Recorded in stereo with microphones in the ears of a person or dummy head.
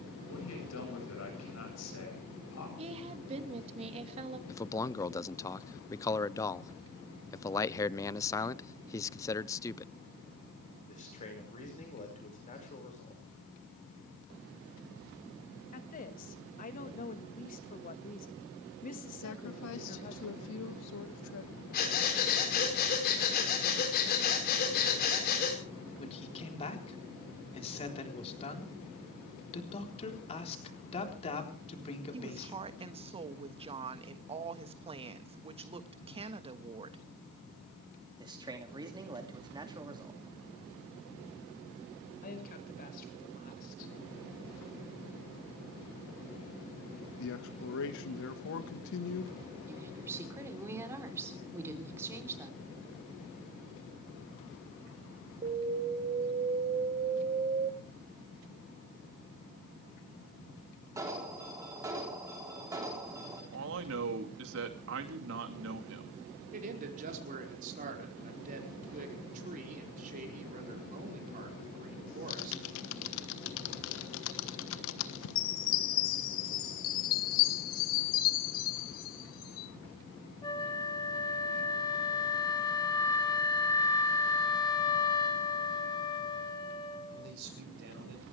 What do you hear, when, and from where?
0.3 s a man speaking: 85° left, 8.5 m
2.8 s a woman speaking: 35° right (ahead or behind), 2.5 m
4.5 s a man speaking: 15° left (ahead or behind), 0.5 m
10.9 s a man speaking: 40° left (ahead or behind), 5.5 m
15.7 s a woman speaking: 40° left (ahead or behind), 1.7 m
19.2 s a woman speaking: 75° left (ahead or behind), 1.4 m
21.7 s breathing: 50° left (ahead or behind), 5 m
26.0 s a man speaking: 35° left (ahead or behind), 4 m
32.1 s a woman speaking: 25° right (ahead or behind), 1.4 m
38.2 s a man speaking: 20° right (ahead or behind), 2 m
42.2 s a woman speaking: 50° left (ahead or behind), 5.5 m
47.2 s a man speaking: 70° left (ahead or behind), 1.4 m
49.7 s a woman speaking: 15° right (ahead or behind), 3.5 m
55.4 s an alarm: 30° right (ahead or behind), 1.3 m
61.0 s an alarm: 15° right (ahead or behind), 3.5 m
63.5 s a man speaking: 70° right (ahead or behind), 2.5 m
66.5 s a man speaking: 45° right (ahead or behind), 5 m
72.1 s typing on a keyboard: 75° left (ahead or behind), 1.1 m
75.3 s a chime: 50° left (ahead or behind), 1.5 m
80.4 s a flute: 20° left (ahead or behind), 1.9 m
87.1 s a man speaking: 60° right (ahead or behind), 8 m